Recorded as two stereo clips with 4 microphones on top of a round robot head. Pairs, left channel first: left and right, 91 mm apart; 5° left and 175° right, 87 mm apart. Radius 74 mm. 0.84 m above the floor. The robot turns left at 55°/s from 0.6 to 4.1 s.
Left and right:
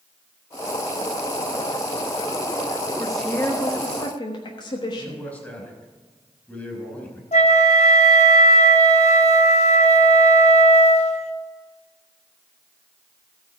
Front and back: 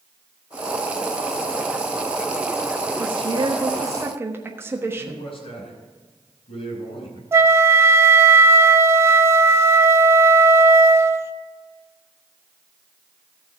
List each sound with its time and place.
3.0 s a woman speaking: 175° right, 1.2 m; by 5.3 s 125° left, 1.2 m
5.0 s a man speaking: 15° left, 5 m
7.3 s a flute: 125° left, 0.6 m